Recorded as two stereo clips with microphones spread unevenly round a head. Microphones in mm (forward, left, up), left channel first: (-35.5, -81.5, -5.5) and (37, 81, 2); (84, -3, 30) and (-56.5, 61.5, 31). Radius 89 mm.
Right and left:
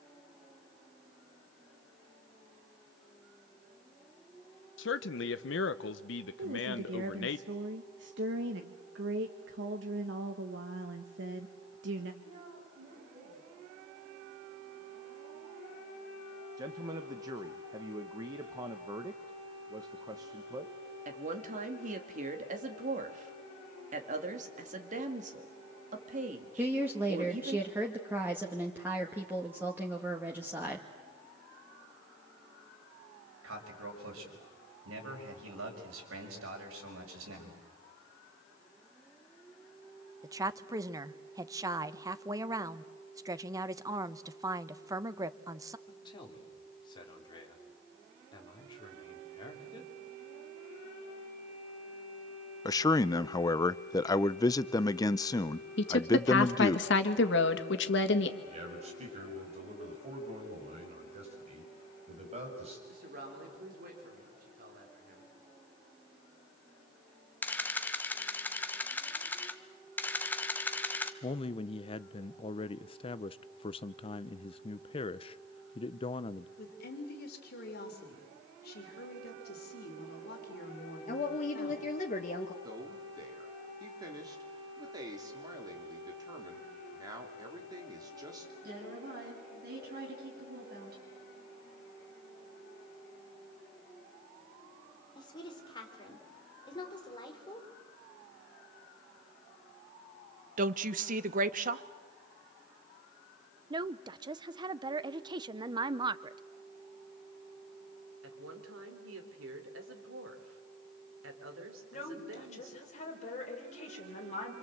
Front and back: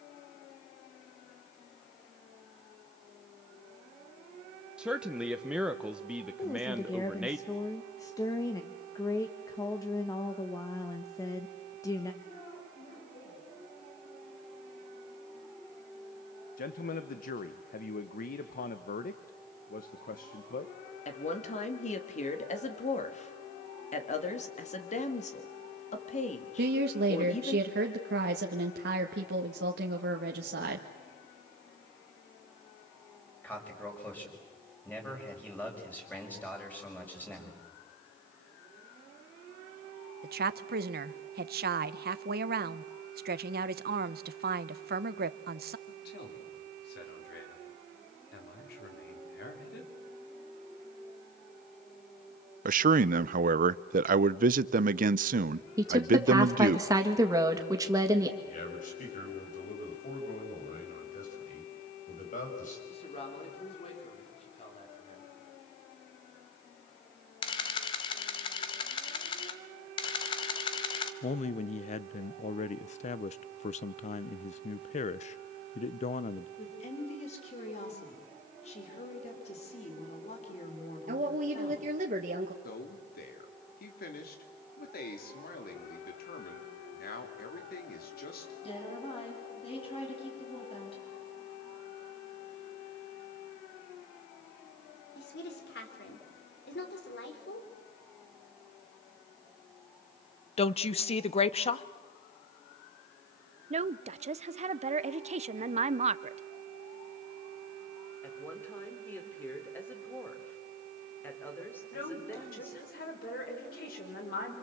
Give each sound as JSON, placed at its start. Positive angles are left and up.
{"t": 4.8, "sound": "a man speaking", "azimuth_deg": -120, "distance_m": 0.8}
{"t": 6.4, "sound": "a woman speaking", "azimuth_deg": 45, "distance_m": 1.4}
{"t": 12.2, "sound": "a woman speaking", "azimuth_deg": 10, "distance_m": 9.0}
{"t": 16.6, "sound": "a man speaking", "azimuth_deg": -5, "distance_m": 1.2}
{"t": 21.1, "sound": "a woman speaking", "azimuth_deg": 15, "distance_m": 2.5}
{"t": 26.6, "sound": "a woman speaking", "azimuth_deg": 145, "distance_m": 1.5}
{"t": 33.4, "sound": "a man speaking", "azimuth_deg": 55, "distance_m": 6.0}
{"t": 40.2, "sound": "a woman speaking", "azimuth_deg": 140, "distance_m": 0.8}
{"t": 45.9, "sound": "a man speaking", "azimuth_deg": -50, "distance_m": 4.0}
{"t": 52.6, "sound": "a man speaking", "azimuth_deg": 180, "distance_m": 0.5}
{"t": 55.8, "sound": "a woman speaking", "azimuth_deg": -135, "distance_m": 1.8}
{"t": 58.5, "sound": "a man speaking", "azimuth_deg": 10, "distance_m": 6.5}
{"t": 62.9, "sound": "a man speaking", "azimuth_deg": 25, "distance_m": 4.5}
{"t": 67.4, "sound": "a camera shutter", "azimuth_deg": -40, "distance_m": 1.1}
{"t": 71.2, "sound": "a man speaking", "azimuth_deg": -60, "distance_m": 0.6}
{"t": 76.6, "sound": "a woman speaking", "azimuth_deg": -80, "distance_m": 3.5}
{"t": 81.1, "sound": "a woman speaking", "azimuth_deg": -160, "distance_m": 1.4}
{"t": 82.6, "sound": "a man speaking", "azimuth_deg": -5, "distance_m": 3.0}
{"t": 88.6, "sound": "a woman speaking", "azimuth_deg": 30, "distance_m": 9.5}
{"t": 95.2, "sound": "a woman speaking", "azimuth_deg": -45, "distance_m": 3.5}
{"t": 100.6, "sound": "a woman speaking", "azimuth_deg": 20, "distance_m": 0.9}
{"t": 103.7, "sound": "a woman speaking", "azimuth_deg": 130, "distance_m": 0.6}
{"t": 108.2, "sound": "a woman speaking", "azimuth_deg": 50, "distance_m": 3.5}
{"t": 111.9, "sound": "a woman speaking", "azimuth_deg": -60, "distance_m": 4.5}